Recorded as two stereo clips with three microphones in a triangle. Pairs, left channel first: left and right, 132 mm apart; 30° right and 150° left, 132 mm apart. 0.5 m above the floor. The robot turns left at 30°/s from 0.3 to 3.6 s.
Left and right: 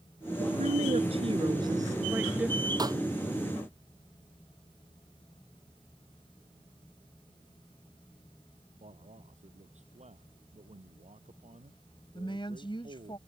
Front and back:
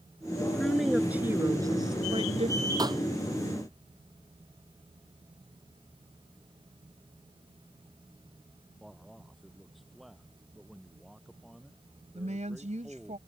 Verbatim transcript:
Pruning of tea roses is quite difficult. Far off, it looks flat, but when you walk upon it, the man's huge fault.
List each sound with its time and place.
0.4 s a woman speaking: 110° right; by 2.7 s straight behind
2.8 s a pop: 150° right; by 3.0 s 155° right
8.8 s a man speaking: 120° right
12.2 s a woman speaking: 140° left